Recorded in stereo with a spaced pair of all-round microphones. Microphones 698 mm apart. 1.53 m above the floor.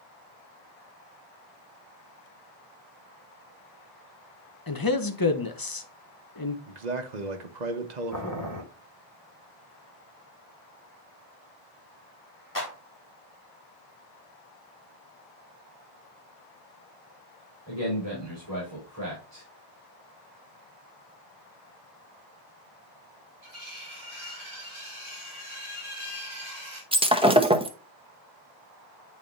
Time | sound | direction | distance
4.7 | a man speaking | 30° left (ahead or behind) | 1.0 m
6.7 | a man speaking | 75° right (ahead or behind) | 1.2 m
8.1 | boiling | 25° left (ahead or behind) | 1.3 m
12.6 | a clap | 30° left (ahead or behind) | 2.5 m
17.7 | a man speaking | 35° right (ahead or behind) | 3.5 m
23.4 | cutlery clinking | 40° right (ahead or behind) | 2.5 m
26.9 | breaking glass | 10° right (ahead or behind) | 0.8 m